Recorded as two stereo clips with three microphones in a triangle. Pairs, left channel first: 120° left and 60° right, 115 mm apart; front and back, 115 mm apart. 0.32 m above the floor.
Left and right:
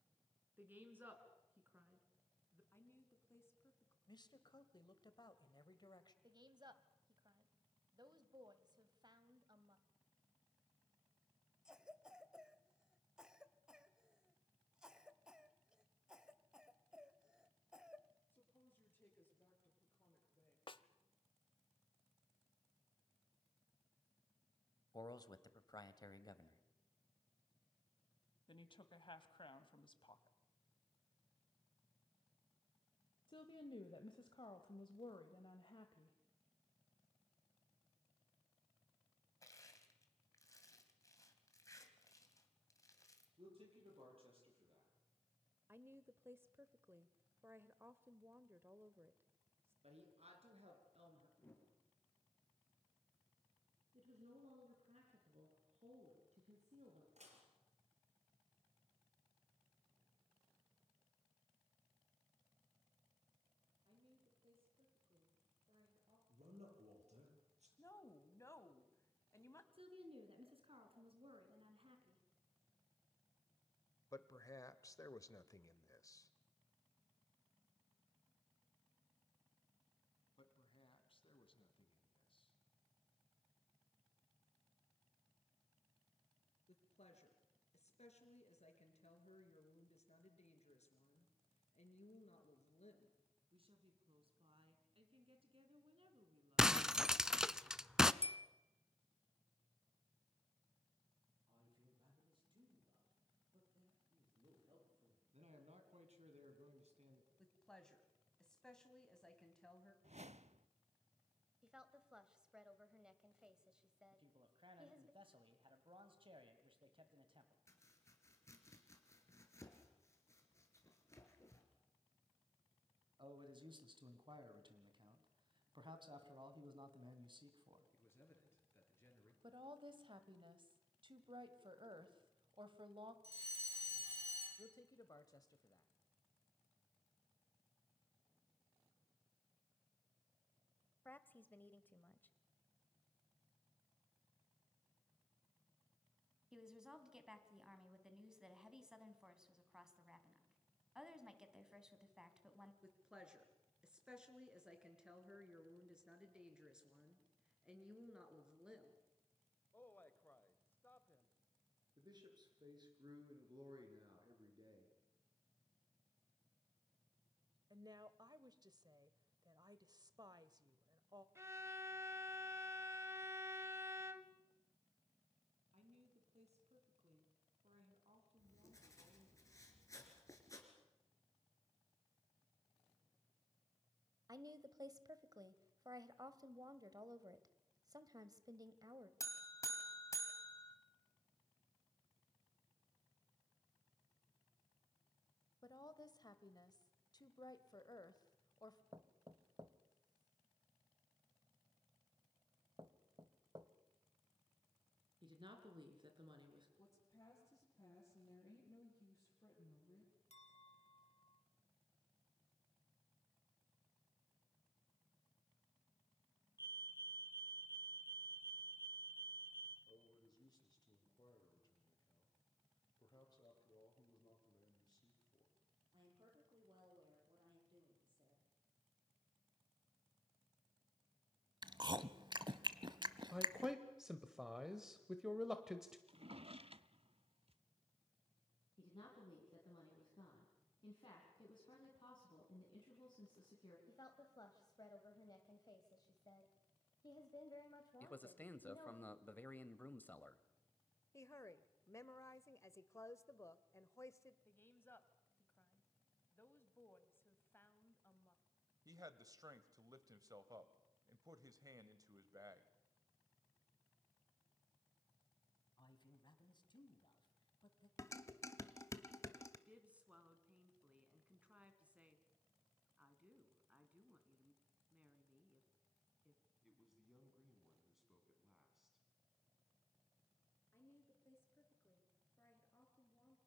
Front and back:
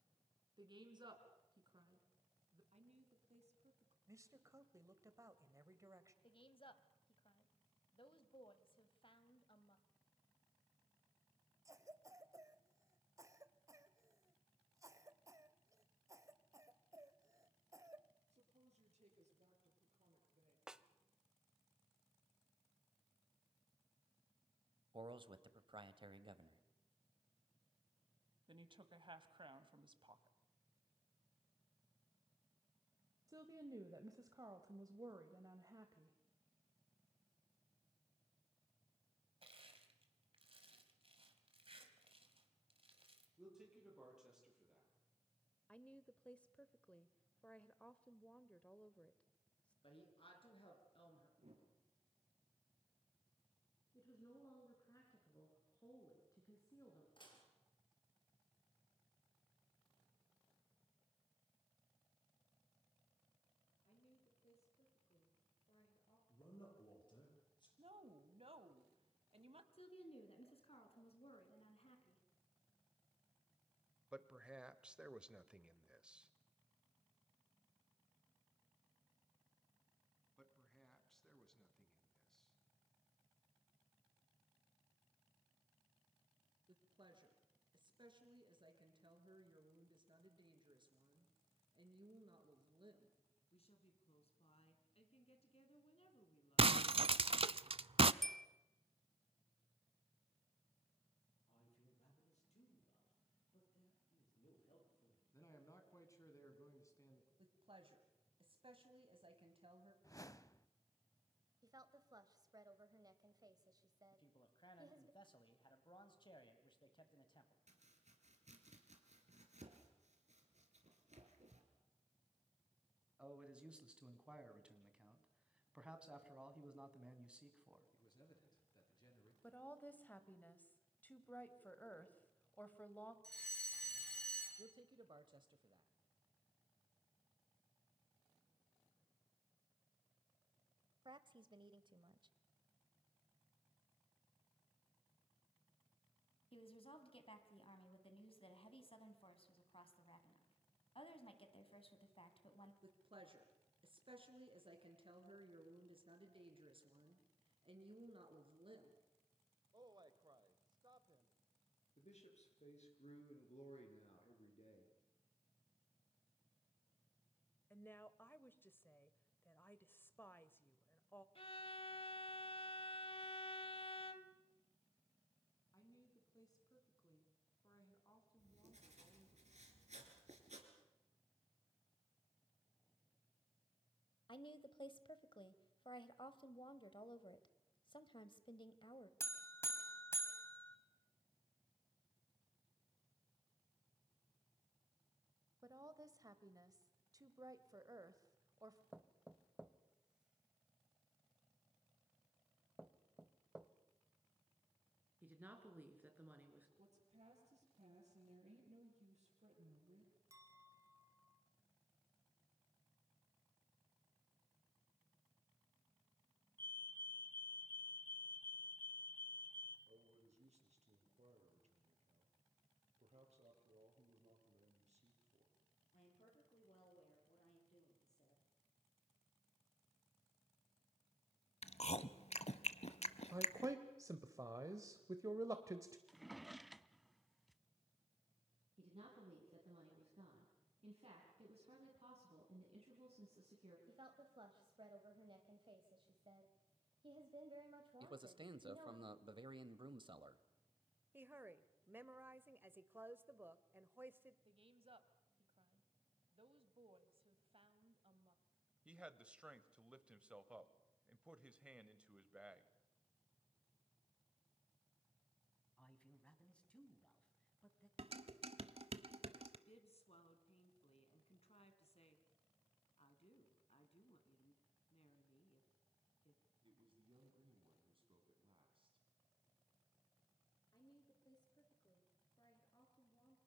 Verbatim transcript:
The game's up, he cried. I knew the place perfectly. Mister Coakley looked about in every direction. The game's up, he cried. Those boys have found a mutt. Suppose you take us back to Peconic Bay. Quarrels with the proprietary governor. Then he took a half crown from his pocket. Sylvia knew that Missus Carleton was worried and unhappy. We'll take you to Barchester for that. I knew the place perfectly, for I had often wandered all over it. But he ought to have Elmhurst. It was no longer practicable wholly to conceal them. I knew the place perfectly, for I had often... Run up, Walter. No, no. And you must... Sylvia knew that Missus Carleton was worried and unhappy. But perhaps there was nothing in this. But perhaps there was nothing in this. With pleasure, especially as I can tell her your wound is not a dangerous one, and you will not lose a limb. We shall be close by and can get together whenever we like. I feel ravenous too, love, but that is no help for me. Then I am not quite sure they are going to stand the... With pleasure, especially as I can tell her... He felt the flush spread over her neck and face as she said... The people of Crannon and been... Thessaly had a bronze chariot which they kept in a temple. Oh, it is useless to inquire, returned the Count. Perhaps, after all, he was not the man you seek for. It was evident that the generation... But all this happiness, too bright for earth, or for long... We'll take you to Barchester for that. Perhaps he's been eating too much. He was resolved to get back to the army with the news that a heavy southern force was across the Rappahannock. Others might get there first with the fact, but one... With pleasure, especially as I can tell her your wound is not a dangerous one, and you will not lose a limb. Oh, I cried. Stop him. The bishop's face grew in glory now every day. And now I wish to say that I despise you and all... I knew the place perfectly, for I had often wandered all over. I knew the place perfectly, for I had often wandered all over it, sometimes spending hours. But all this happiness, too bright for earth, or... He did not believe that the money was... What's past is past, and there ain't no use fretting over it. Oh, it is useless to inquire, returned the Count. Perhaps, after all, he was not the man you seek for. I am perfectly well aware of what I am doing, he said. I quite sympathize with your reluctance to... He did not believe that the money was gone. In fact, it was hardly possible in the interval since the security... He felt the flush spread over her neck and face as she said, he has been very much wanted. It was a stanza you know, from the Bavarian broom seller. He hurried, memorizing as he closed the book and hoisted... The game's up, he cried. Those boys have found a mutt. He had the strength to lift himself up and put his hand into his bag. I feel ravenous too, love, but the... Bibbs swallowed painfully and contrived to say, I do, I do want you to marry me if, if... It was the young green one who spoke at last. I knew the place perfectly, for I had often wanted...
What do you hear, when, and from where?
0.6 s a woman speaking: 135° right, 3.5 m
2.7 s a woman speaking: 175° right, 2.5 m
4.1 s a man speaking: 135° left, 1.8 m
6.2 s a woman speaking: 20° right, 1.7 m
11.7 s a cough: 140° right, 1.4 m
18.3 s a woman speaking: 165° right, 6.5 m
20.7 s a snare drum: 100° left, 0.7 m
24.9 s a man speaking: 160° left, 1.4 m
28.5 s a woman speaking: 150° left, 1.6 m
33.3 s a woman speaking: 135° left, 1.3 m
39.4 s crushing: 175° left, 2.5 m
43.4 s a man speaking: 95° right, 9 m
45.7 s a woman speaking: 55° right, 0.9 m
49.8 s a woman speaking: 35° right, 5 m
51.4 s a whoosh: 170° right, 5.5 m
53.9 s a woman speaking: 60° right, 4.5 m
57.2 s dishes clattering: 45° right, 4.5 m
63.9 s a woman speaking: 20° right, 6 m
66.3 s a man speaking: 45° right, 7.5 m
67.8 s a woman speaking: straight behind, 1.8 m
69.7 s a woman speaking: 25° right, 3.5 m
74.1 s a man speaking: 105° left, 1.1 m
80.4 s a man speaking: 85° left, 2.5 m
86.7 s a woman speaking: 135° left, 4 m
93.5 s a woman speaking: 25° right, 3.5 m
96.6 s breaking glass: 145° right, 0.5 m
98.2 s a bell: 85° left, 0.7 m
101.5 s a man speaking: 15° right, 8.5 m
105.3 s a man speaking: 60° right, 3.5 m
107.4 s a woman speaking: 155° right, 2 m
110.0 s a whoosh: 60° right, 0.5 m
111.6 s a woman speaking: 140° right, 1.7 m
114.1 s a man speaking: 35° right, 1.8 m
117.7 s chopping: 175° right, 3 m
123.2 s a man speaking: 100° right, 2.5 m
127.9 s a man speaking: 50° left, 6 m
129.4 s a woman speaking: 70° right, 1.9 m
133.2 s a fire alarm: 85° right, 9 m
134.6 s a man speaking: 160° left, 1.2 m
141.1 s a woman speaking: 175° right, 1.2 m
146.5 s a woman speaking: 25° left, 2.5 m
152.8 s a woman speaking: 145° right, 4 m
159.7 s a man speaking: 175° right, 1.5 m
162.0 s a man speaking: 10° right, 5 m
167.7 s a woman speaking: 60° right, 1.1 m
171.3 s a violin: straight ahead, 1.1 m
175.7 s a woman speaking: 55° right, 4 m
178.4 s writing: straight behind, 3.5 m
184.3 s a woman speaking: 15° right, 1.3 m
189.2 s a buzzer: 65° left, 1.9 m
195.6 s a woman speaking: 145° left, 1.4 m
198.9 s knocking: 100° right, 0.9 m
205.2 s a woman speaking: 105° right, 4 m
206.8 s a woman speaking: 175° right, 8.5 m
210.3 s a clink: 115° left, 2.5 m
216.6 s a fire alarm: 40° right, 1.9 m
219.9 s a man speaking: 175° left, 6 m
225.9 s a woman speaking: 15° right, 8.5 m
231.6 s chewing: 10° right, 0.8 m
233.3 s a man speaking: 145° right, 1.2 m
236.1 s a drawer: 90° right, 0.6 m
238.8 s a woman speaking: 165° left, 4 m
243.9 s a woman speaking: 160° left, 1.7 m
248.0 s a man speaking: 175° right, 1.2 m
251.1 s a woman speaking: 135° left, 1.0 m
254.4 s a woman speaking: 175° right, 1.7 m
258.9 s a man speaking: 105° right, 1.4 m
265.8 s a man speaking: 80° left, 2.5 m
268.0 s dishes clattering: straight behind, 1.0 m
269.7 s a woman speaking: 20° left, 2.5 m
276.6 s a man speaking: 145° right, 3 m
280.7 s a woman speaking: 50° left, 5.5 m